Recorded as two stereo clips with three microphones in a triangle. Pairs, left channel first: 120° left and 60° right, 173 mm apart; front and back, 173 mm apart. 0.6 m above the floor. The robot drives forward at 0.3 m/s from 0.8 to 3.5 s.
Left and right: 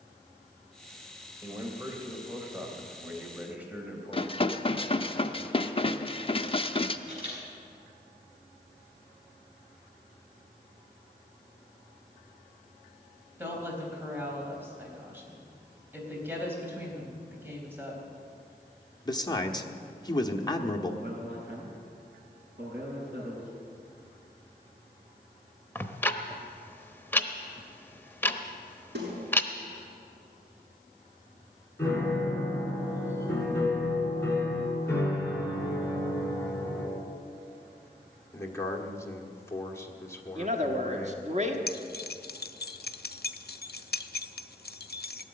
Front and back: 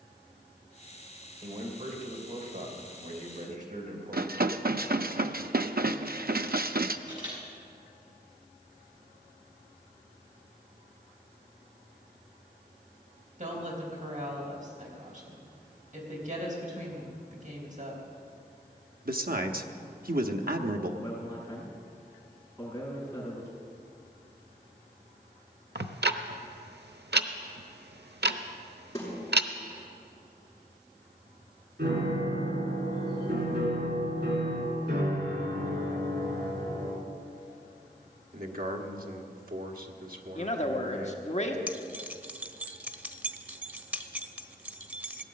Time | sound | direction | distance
1.4 | a man speaking | 130° right | 2.5 m
4.1 | dishes clattering | 170° left | 0.5 m
7.1 | a camera shutter | 115° right | 5.5 m
13.4 | a woman speaking | 135° right | 3.5 m
19.1 | a man speaking | straight behind | 1.0 m
21.0 | a man speaking | 75° right | 6 m
25.8 | ticking | 165° right | 0.8 m
28.9 | a snare drum | 70° right | 6.5 m
31.8 | a piano | 165° right | 4 m
38.3 | a man speaking | 170° right | 1.6 m
40.4 | a man speaking | 30° right | 1.2 m
41.7 | keys jangling | 100° left | 0.6 m